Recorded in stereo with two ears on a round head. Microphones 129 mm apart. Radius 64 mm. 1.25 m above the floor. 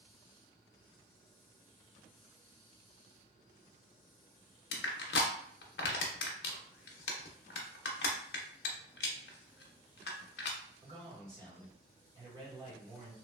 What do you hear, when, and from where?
4.7 s crushing: 85° left, 0.8 m
10.8 s a man speaking: 45° right (ahead or behind), 1.8 m